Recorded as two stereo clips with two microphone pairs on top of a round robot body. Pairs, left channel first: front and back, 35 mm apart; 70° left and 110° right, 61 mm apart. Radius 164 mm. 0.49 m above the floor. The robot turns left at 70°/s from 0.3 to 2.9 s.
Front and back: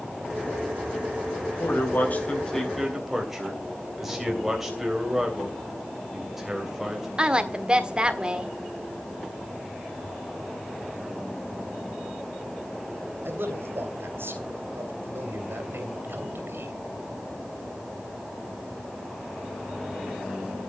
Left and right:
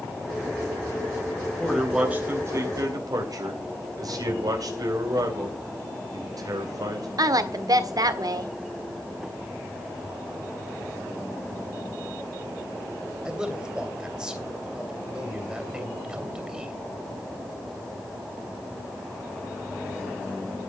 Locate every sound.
1.5 s a man speaking: 5° left, 3.5 m; by 7.1 s 95° right, 3.5 m
7.2 s a woman speaking: 115° right, 1.7 m
13.2 s a man speaking: 175° left, 2.5 m